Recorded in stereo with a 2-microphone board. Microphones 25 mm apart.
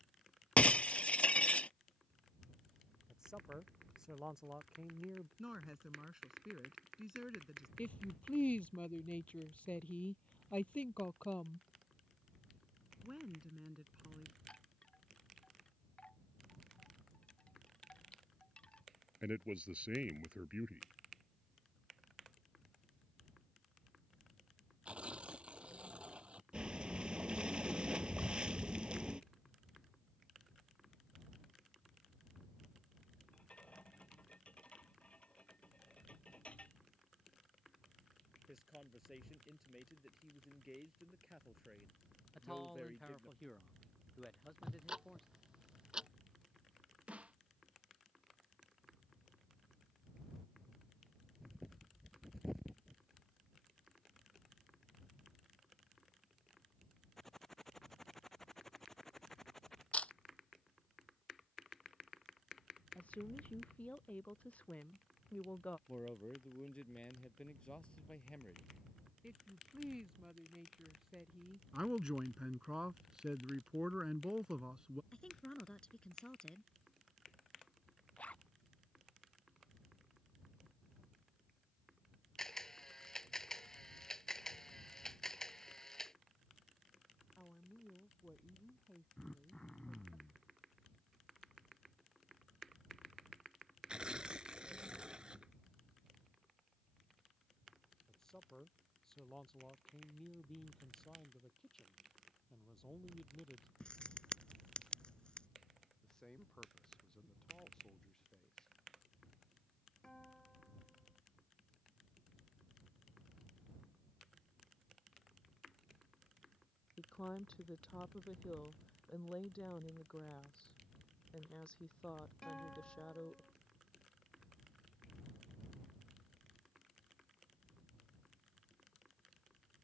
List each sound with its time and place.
0.6 s breaking glass: 65° left (ahead or behind)
3.1 s a man speaking: 25° right (ahead or behind)
5.4 s a woman speaking: 20° right (ahead or behind)
7.8 s a woman speaking: 65° left (ahead or behind)
13.0 s a woman speaking: 30° right (ahead or behind)
14.5 s a chime: 50° left (ahead or behind)
19.2 s a man speaking: 55° right (ahead or behind)
24.9 s tearing paper: 50° right (ahead or behind)
26.5 s breathing: 40° right (ahead or behind)
33.3 s a rattle: 60° left (ahead or behind)
38.5 s a man speaking: 15° right (ahead or behind)
42.4 s a man speaking: 10° left (ahead or behind)
44.6 s ticking: 35° right (ahead or behind)
47.1 s a snare drum: 60° right (ahead or behind)
51.4 s breathing: centre (ahead or behind)
57.2 s typing on a keyboard: 15° left (ahead or behind)
59.9 s a camera shutter: 65° left (ahead or behind)
63.0 s a woman speaking: 70° left (ahead or behind)
65.9 s a man speaking: 45° left (ahead or behind)
69.2 s a woman speaking: 20° right (ahead or behind)
71.7 s a man speaking: 30° right (ahead or behind)
75.1 s a woman speaking: 35° left (ahead or behind)
78.2 s a zipper: 65° left (ahead or behind)
82.4 s a camera shutter: 20° left (ahead or behind)
87.4 s a woman speaking: 35° left (ahead or behind)
89.2 s throat clearing: 30° left (ahead or behind)
93.9 s tearing paper: 40° right (ahead or behind)
98.1 s a man speaking: 20° left (ahead or behind)
103.8 s a crack: 45° left (ahead or behind)
106.0 s a man speaking: 25° left (ahead or behind)
110.0 s a guitar: 25° left (ahead or behind)
117.0 s a woman speaking: 45° left (ahead or behind)
122.4 s a guitar: 30° left (ahead or behind)